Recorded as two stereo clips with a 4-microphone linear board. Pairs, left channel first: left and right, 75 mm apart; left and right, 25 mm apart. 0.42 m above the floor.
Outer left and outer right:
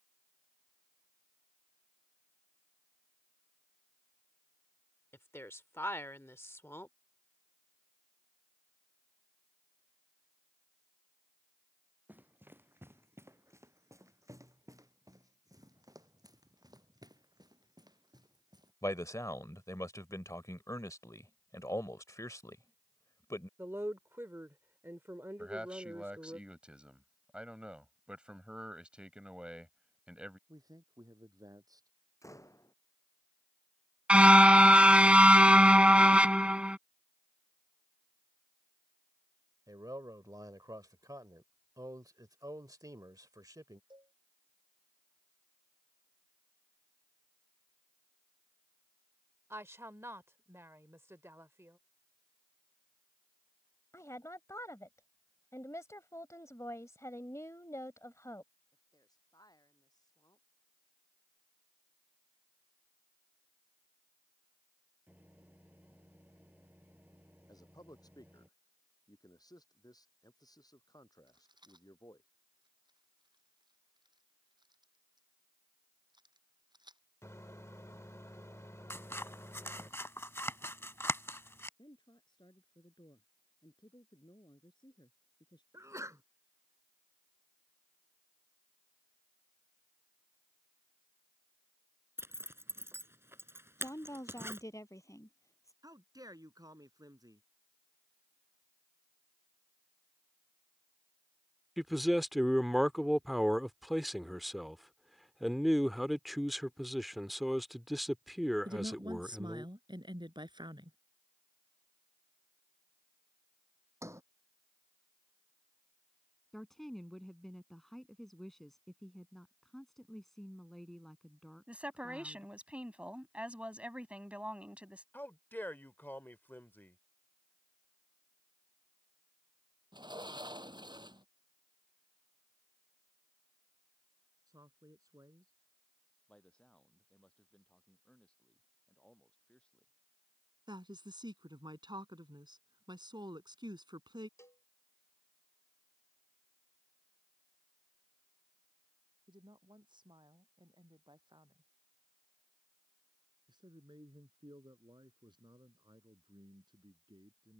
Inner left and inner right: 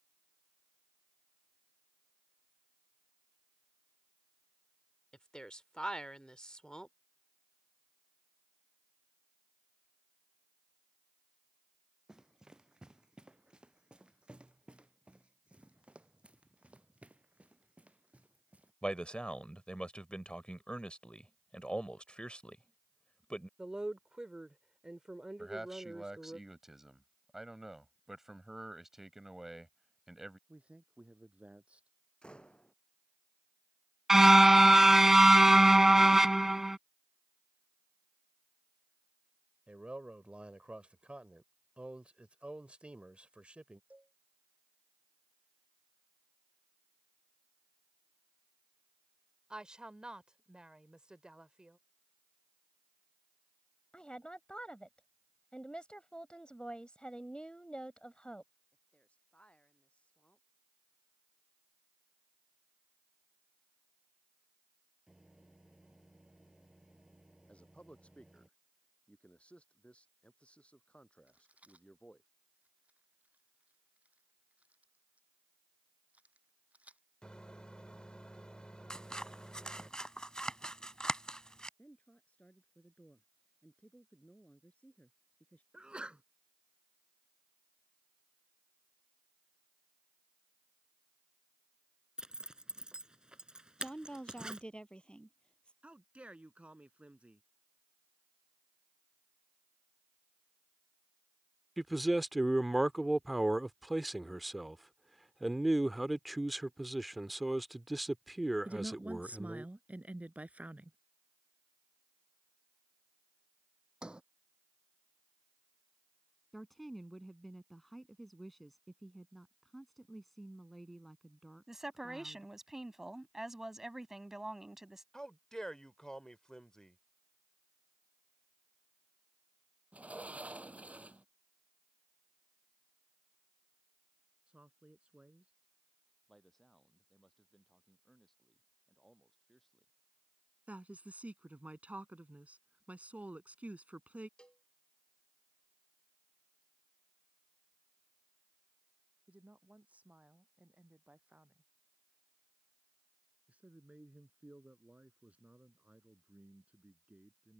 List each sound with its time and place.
5.1 s a woman speaking: 30° left (ahead or behind)
12.1 s running footsteps: 25° right (ahead or behind); by 18.7 s 65° right (ahead or behind)
18.8 s a man speaking: 45° left (ahead or behind)
23.6 s a woman speaking: 35° right (ahead or behind)
25.4 s a man speaking: 15° right (ahead or behind)
30.5 s a man speaking: 55° right (ahead or behind)
32.2 s a door slam: 45° left (ahead or behind)
34.1 s a car horn: 15° right (ahead or behind)
39.7 s a man speaking: 55° right (ahead or behind)
43.9 s a cowbell: 80° right
49.5 s a woman speaking: 35° right (ahead or behind)
53.9 s a woman speaking: 40° left (ahead or behind)
58.7 s a woman speaking: 60° left (ahead or behind)
65.1 s a microwave: 25° right (ahead or behind)
67.5 s a man speaking: 55° left (ahead or behind)
71.3 s a rattle: 70° right (ahead or behind)
77.2 s a microwave: 40° left (ahead or behind)
78.9 s scissors: 35° left (ahead or behind)
81.8 s a woman speaking: 80° left
85.7 s a sneeze: 40° right (ahead or behind)
92.2 s a zipper: 30° right (ahead or behind)
93.8 s a woman speaking: 45° left (ahead or behind)
95.8 s a man speaking: 55° right (ahead or behind)
101.8 s a man speaking: centre (ahead or behind)
108.7 s a woman speaking: 80° right
114.0 s a sliding door: 40° right (ahead or behind)
116.5 s a woman speaking: 5° left (ahead or behind)
121.7 s a woman speaking: 15° right (ahead or behind)
125.1 s a man speaking: 25° left (ahead or behind)
129.9 s a sliding door: 70° right (ahead or behind)
134.5 s a man speaking: 55° right (ahead or behind)
136.3 s a man speaking: 15° left (ahead or behind)
140.7 s a woman speaking: 75° right (ahead or behind)
144.4 s a cowbell: 40° left (ahead or behind)
149.3 s a woman speaking: 85° right
153.5 s a man speaking: 80° right